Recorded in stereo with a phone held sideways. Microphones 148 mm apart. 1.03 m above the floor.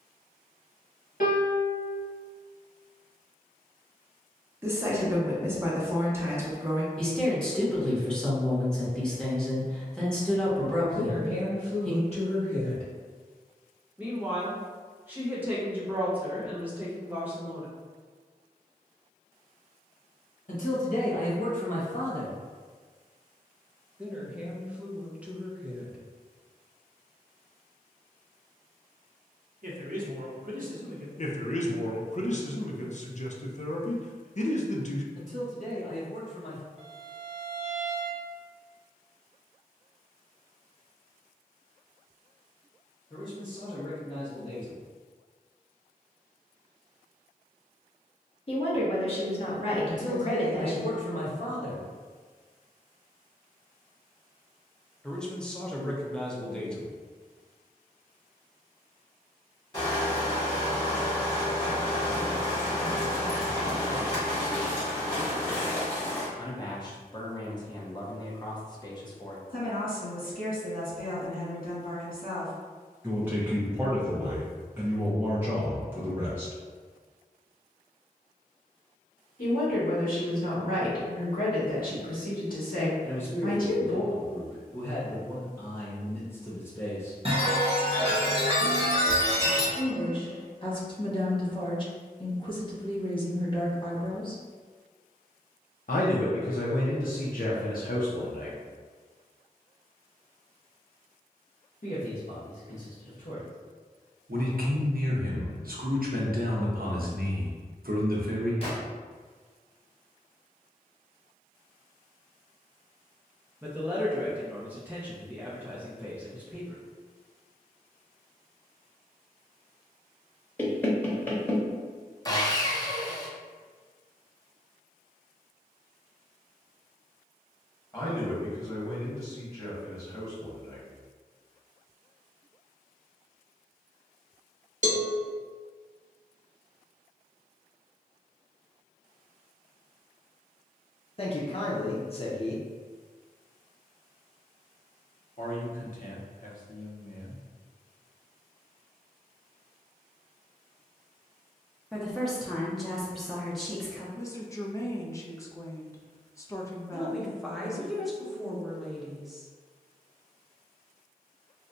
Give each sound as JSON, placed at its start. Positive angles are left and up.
{"t": 1.2, "sound": "a piano", "side_deg": 70, "distance_m": 1.2}
{"t": 4.6, "sound": "a woman speaking", "side_deg": -15, "distance_m": 0.7}
{"t": 7.0, "sound": "a man speaking", "side_deg": 5, "distance_m": 1.2}
{"t": 10.9, "sound": "a woman speaking", "side_deg": 40, "distance_m": 1.9}
{"t": 14.0, "sound": "a woman speaking", "side_deg": -10, "distance_m": 1.0}
{"t": 20.5, "sound": "a man speaking", "side_deg": 55, "distance_m": 1.1}
{"t": 24.0, "sound": "a woman speaking", "side_deg": -10, "distance_m": 0.6}
{"t": 29.6, "sound": "a man speaking", "side_deg": -60, "distance_m": 0.8}
{"t": 31.2, "sound": "a man speaking", "side_deg": 50, "distance_m": 0.6}
{"t": 35.1, "sound": "a man speaking", "side_deg": 50, "distance_m": 1.7}
{"t": 36.8, "sound": "a violin", "side_deg": -45, "distance_m": 0.6}
{"t": 43.1, "sound": "a man speaking", "side_deg": 30, "distance_m": 1.1}
{"t": 48.5, "sound": "a woman speaking", "side_deg": 40, "distance_m": 1.1}
{"t": 49.9, "sound": "a man speaking", "side_deg": 55, "distance_m": 1.5}
{"t": 55.0, "sound": "a man speaking", "side_deg": 5, "distance_m": 0.7}
{"t": 59.7, "sound": "crushing", "side_deg": 30, "distance_m": 2.0}
{"t": 66.4, "sound": "a man speaking", "side_deg": 25, "distance_m": 0.9}
{"t": 69.5, "sound": "a woman speaking", "side_deg": 65, "distance_m": 1.6}
{"t": 73.0, "sound": "a man speaking", "side_deg": -15, "distance_m": 0.6}
{"t": 79.4, "sound": "a woman speaking", "side_deg": 65, "distance_m": 1.6}
{"t": 83.0, "sound": "a man speaking", "side_deg": 15, "distance_m": 1.3}
{"t": 87.2, "sound": "a chime", "side_deg": -40, "distance_m": 1.1}
{"t": 89.8, "sound": "a woman speaking", "side_deg": 30, "distance_m": 1.0}
{"t": 95.9, "sound": "a man speaking", "side_deg": 65, "distance_m": 0.6}
{"t": 101.8, "sound": "a man speaking", "side_deg": 55, "distance_m": 1.0}
{"t": 104.3, "sound": "a man speaking", "side_deg": -70, "distance_m": 0.8}
{"t": 108.6, "sound": "a gunshot", "side_deg": 35, "distance_m": 1.2}
{"t": 113.6, "sound": "a man speaking", "side_deg": -10, "distance_m": 0.6}
{"t": 120.6, "sound": "knocking", "side_deg": 10, "distance_m": 0.7}
{"t": 122.2, "sound": "sawing", "side_deg": 25, "distance_m": 0.5}
{"t": 127.9, "sound": "a man speaking", "side_deg": 20, "distance_m": 1.5}
{"t": 134.8, "sound": "a cowbell", "side_deg": -50, "distance_m": 0.7}
{"t": 141.2, "sound": "a man speaking", "side_deg": 40, "distance_m": 0.6}
{"t": 145.4, "sound": "a man speaking", "side_deg": 60, "distance_m": 0.8}
{"t": 151.9, "sound": "a woman speaking", "side_deg": 0, "distance_m": 0.5}
{"t": 154.2, "sound": "a woman speaking", "side_deg": 20, "distance_m": 0.5}
{"t": 156.9, "sound": "a woman speaking", "side_deg": 0, "distance_m": 0.7}